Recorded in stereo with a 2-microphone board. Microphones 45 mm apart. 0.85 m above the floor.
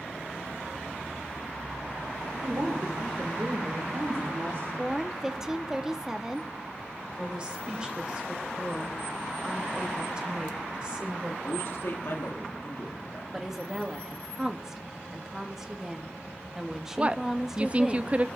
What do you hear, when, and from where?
2.3 s a woman speaking: 65° right (ahead or behind), 3 m
4.8 s a woman speaking: 15° right (ahead or behind), 1.1 m
7.2 s a woman speaking: 20° right (ahead or behind), 4.5 m
11.4 s a man speaking: 65° left (ahead or behind), 1.9 m
13.3 s a woman speaking: 10° right (ahead or behind), 1.5 m
17.0 s a woman speaking: 30° right (ahead or behind), 0.7 m